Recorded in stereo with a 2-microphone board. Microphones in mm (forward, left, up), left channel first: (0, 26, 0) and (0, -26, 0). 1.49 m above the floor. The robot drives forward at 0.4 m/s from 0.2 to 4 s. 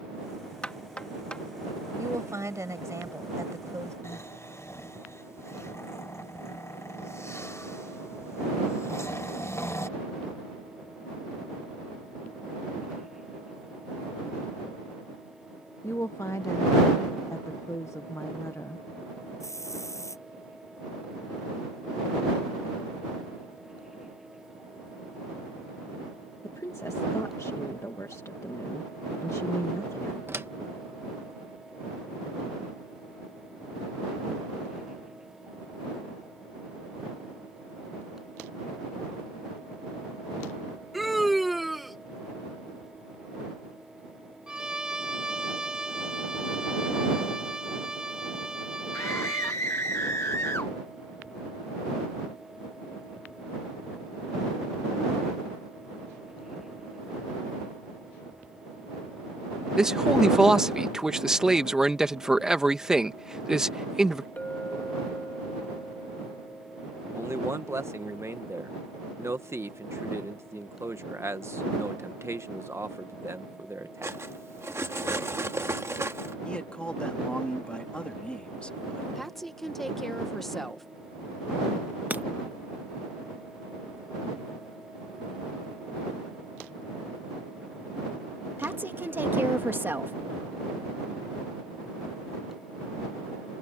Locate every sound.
0.6 s knocking: 25° left (ahead or behind); by 1.4 s 20° left (ahead or behind)
2.0 s a woman speaking: 75° right (ahead or behind); by 3.9 s 70° right (ahead or behind)
4.0 s snoring: 60° left (ahead or behind)
15.8 s a woman speaking: 65° left (ahead or behind)
19.4 s a hiss: 85° left
26.4 s a woman speaking: 85° left
30.3 s a door slam: 50° right (ahead or behind)
40.9 s a scream: centre (ahead or behind)
44.5 s a violin: 15° right (ahead or behind)
48.9 s a scream: 75° left (ahead or behind)
59.8 s a man speaking: 10° right (ahead or behind)
64.4 s a clink: 40° left (ahead or behind)
67.1 s a man speaking: 60° right (ahead or behind)
74.0 s cutlery clinking: 65° right (ahead or behind)
76.5 s a man speaking: 20° left (ahead or behind)
79.2 s a woman speaking: 5° left (ahead or behind)
82.1 s breaking glass: 35° right (ahead or behind)
88.6 s a woman speaking: 45° right (ahead or behind)